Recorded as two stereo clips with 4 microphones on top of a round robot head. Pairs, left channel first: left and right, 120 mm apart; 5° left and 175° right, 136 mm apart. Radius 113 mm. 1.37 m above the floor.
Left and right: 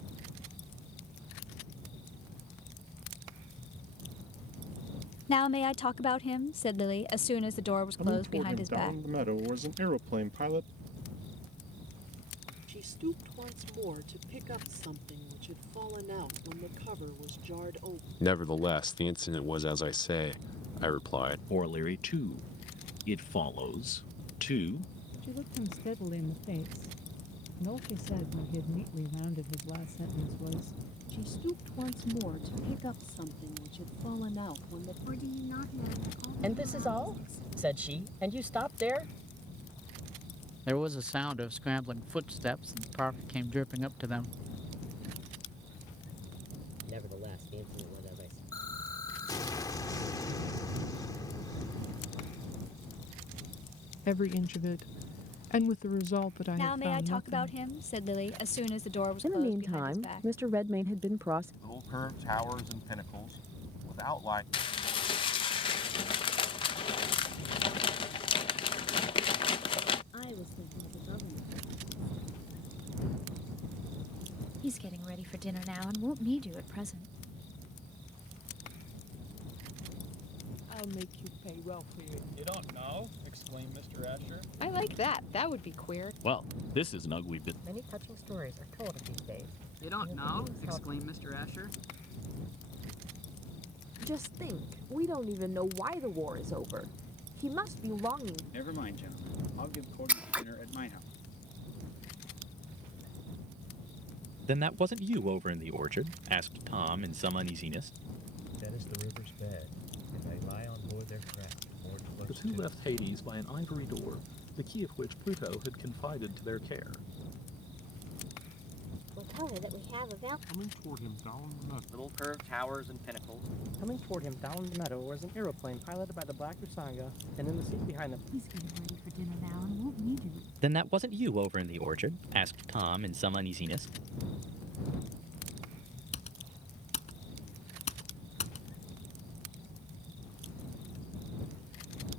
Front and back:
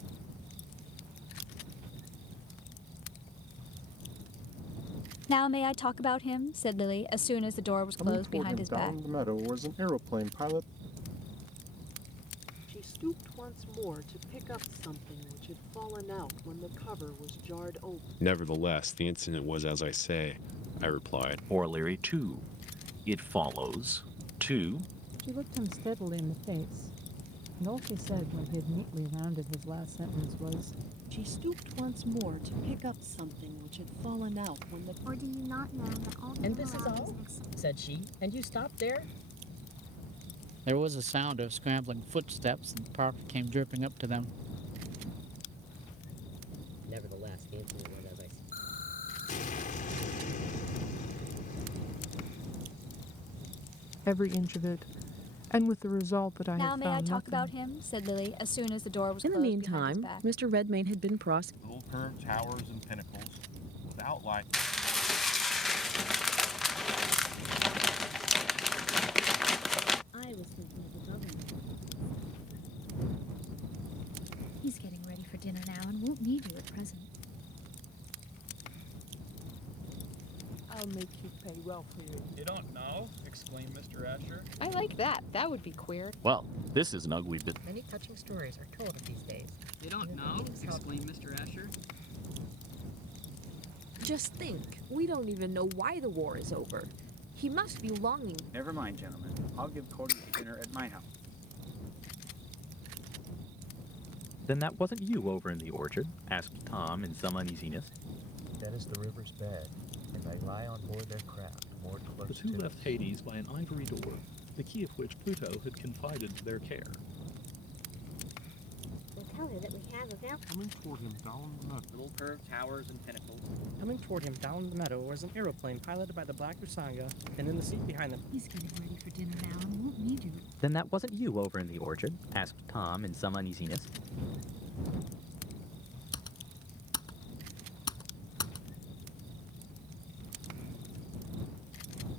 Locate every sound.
5.3 s a woman speaking: 55° left
8.0 s a man speaking: 105° right
12.7 s a woman speaking: 80° right
18.2 s a man speaking: 35° left
21.5 s a man speaking: 105° left
25.2 s a woman speaking: 125° left
31.1 s a woman speaking: 150° left
35.0 s a woman speaking: 115° left
36.4 s a man speaking: 10° right
40.7 s a man speaking: 170° right
46.9 s a man speaking: 130° right
48.5 s an explosion: 30° left
54.1 s a woman speaking: 75° left
56.6 s a woman speaking: 60° left
59.2 s a woman speaking: 165° right
61.6 s a man speaking: 35° left
64.5 s dishes clattering: 90° left
70.1 s a woman speaking: 45° left
74.6 s a woman speaking: 5° right
80.7 s a woman speaking: 60° left
82.3 s a man speaking: 140° right
84.6 s a woman speaking: 55° left
86.2 s a man speaking: 125° left
87.6 s a man speaking: 165° right
89.8 s a man speaking: 25° left
94.0 s a woman speaking: 160° right
98.5 s a man speaking: 110° left
100.1 s scissors: 15° right
104.5 s a man speaking: 75° right
108.6 s a man speaking: 125° left
112.3 s a man speaking: 35° left
119.2 s a woman speaking: 45° right
120.5 s a man speaking: 55° left
121.9 s a man speaking: 5° left
123.8 s a man speaking: 170° left
128.3 s a woman speaking: 165° right
130.6 s a man speaking: 70° right
136.1 s typing on a keyboard: 65° left